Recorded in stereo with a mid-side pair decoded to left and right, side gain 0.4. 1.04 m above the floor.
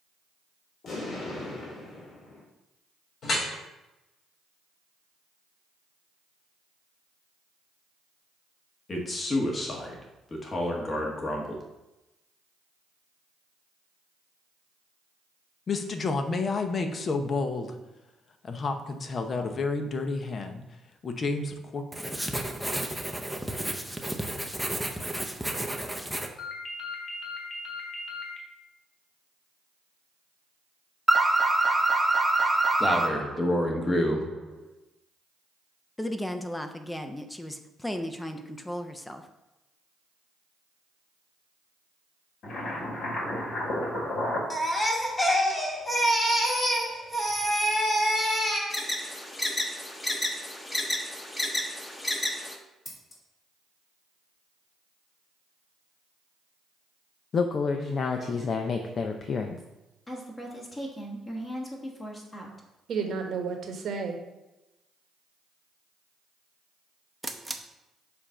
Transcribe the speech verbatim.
It's suicide, the taller guard grumbled. Mister John, may I make so bold? And Hopkins held out a very dirty hand, which James of course... Louder, the roaring grew. Billy began to laugh again, yet she was plainly trying to control herself. Local originalities there make their appearance. As the breath is taken, your hands will be forced out. He did not know what to say.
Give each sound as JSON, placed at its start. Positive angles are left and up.
{"t": 0.8, "sound": "an explosion", "azimuth_deg": 55, "distance_m": 2.5}
{"t": 3.2, "sound": "dripping", "azimuth_deg": 60, "distance_m": 2.5}
{"t": 8.9, "sound": "a man speaking", "azimuth_deg": 35, "distance_m": 1.4}
{"t": 15.7, "sound": "a woman speaking", "azimuth_deg": 50, "distance_m": 0.8}
{"t": 21.9, "sound": "writing", "azimuth_deg": 5, "distance_m": 0.7}
{"t": 26.4, "sound": "a ringtone", "azimuth_deg": 60, "distance_m": 1.5}
{"t": 31.1, "sound": "an alarm", "azimuth_deg": -5, "distance_m": 0.9}
{"t": 32.8, "sound": "a man speaking", "azimuth_deg": 35, "distance_m": 1.3}
{"t": 36.0, "sound": "a woman speaking", "azimuth_deg": 15, "distance_m": 0.6}
{"t": 42.4, "sound": "boiling", "azimuth_deg": 70, "distance_m": 1.8}
{"t": 44.5, "sound": "a baby crying", "azimuth_deg": 20, "distance_m": 1.7}
{"t": 48.7, "sound": "an alarm", "azimuth_deg": 25, "distance_m": 1.0}
{"t": 52.9, "sound": "scissors", "azimuth_deg": 45, "distance_m": 2.0}
{"t": 57.3, "sound": "a woman speaking", "azimuth_deg": 55, "distance_m": 0.5}
{"t": 60.1, "sound": "a woman speaking", "azimuth_deg": 30, "distance_m": 1.4}
{"t": 62.9, "sound": "a woman speaking", "azimuth_deg": -60, "distance_m": 1.2}
{"t": 67.2, "sound": "a camera shutter", "azimuth_deg": -10, "distance_m": 0.8}